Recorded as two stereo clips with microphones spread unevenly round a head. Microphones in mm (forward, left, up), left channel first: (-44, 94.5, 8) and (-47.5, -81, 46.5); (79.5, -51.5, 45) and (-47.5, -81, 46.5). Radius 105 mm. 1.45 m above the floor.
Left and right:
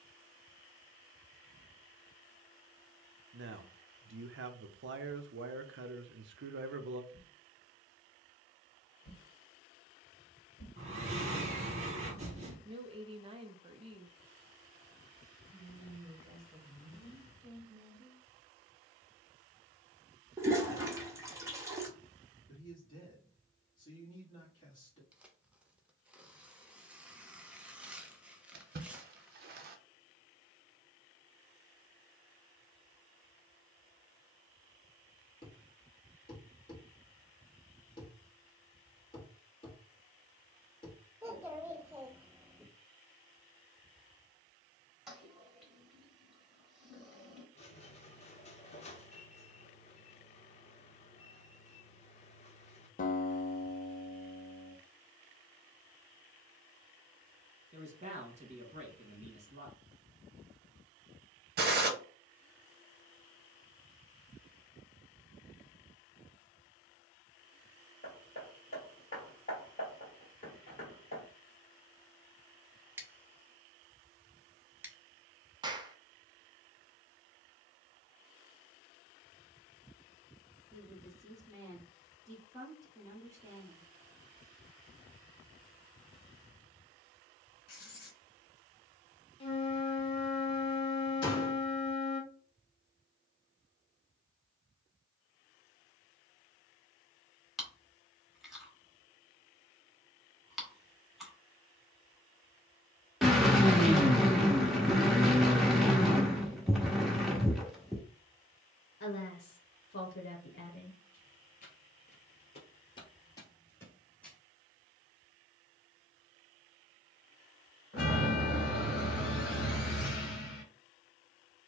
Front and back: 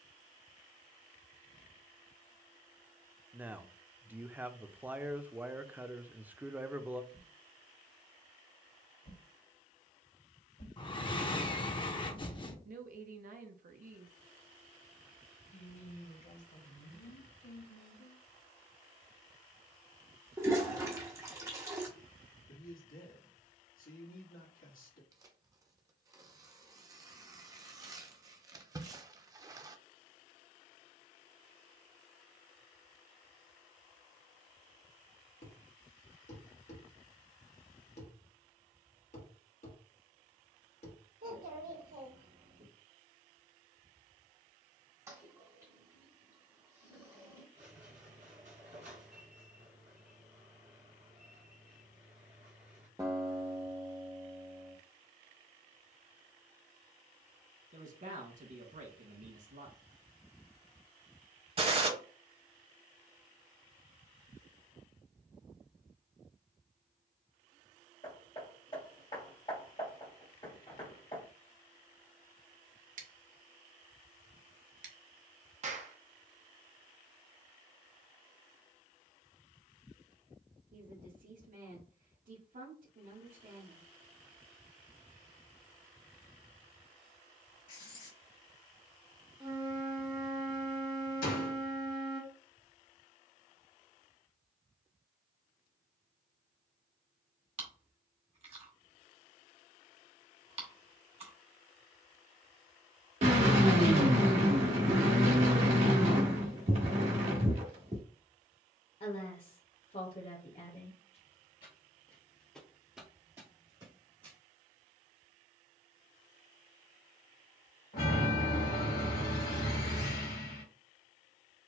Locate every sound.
3.3 s a man speaking: 90° right, 0.6 m
7.1 s a whoosh: 35° left, 1.8 m
10.8 s breathing: 40° right, 0.7 m
12.7 s a woman speaking: 150° right, 0.6 m
15.5 s a woman speaking: 15° right, 1.3 m
20.4 s a toilet flushing: 120° right, 0.9 m
22.5 s a man speaking: 25° left, 1.3 m
25.1 s tearing paper: 140° right, 0.5 m
28.6 s a splash: 105° right, 0.7 m
35.4 s a thud: 15° left, 1.0 m
41.2 s a child speaking: 165° right, 1.9 m
45.1 s a toilet flushing: 145° right, 1.3 m
47.5 s a squeak: 145° left, 0.9 m
53.0 s a guitar: 125° left, 0.5 m
57.7 s a man speaking: 145° right, 1.9 m
61.6 s a gunshot: 120° right, 1.0 m
68.0 s hammering: 40° left, 1.2 m
73.0 s scissors: 175° right, 1.0 m
75.6 s a clap: 145° right, 0.7 m
80.7 s a woman speaking: 160° right, 1.4 m
87.7 s writing: 40° left, 2 m
89.4 s a flute: 140° left, 0.9 m
91.2 s a door slam: 20° left, 1.2 m
97.6 s chewing: 165° right, 1.1 m
103.2 s a drill: 165° right, 1.3 m
109.0 s a woman speaking: 65° left, 0.9 m
111.1 s footsteps: 45° left, 1.8 m; by 114.4 s 170° right, 1.7 m
117.9 s a chime: 40° left, 2 m